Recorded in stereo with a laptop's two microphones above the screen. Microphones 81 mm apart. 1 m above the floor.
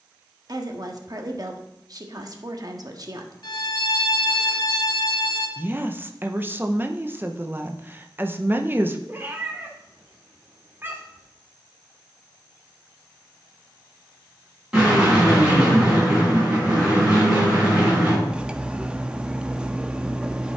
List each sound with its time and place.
0.5 s a woman speaking: 50° right (ahead or behind), 1.5 m
3.4 s a violin: 60° left (ahead or behind), 1.7 m
5.6 s a woman speaking: 25° right (ahead or behind), 0.7 m
9.1 s a cat meowing: 25° right (ahead or behind), 1.2 m
14.7 s a drill: 5° right (ahead or behind), 5 m
18.3 s cutlery clinking: 15° right (ahead or behind), 0.6 m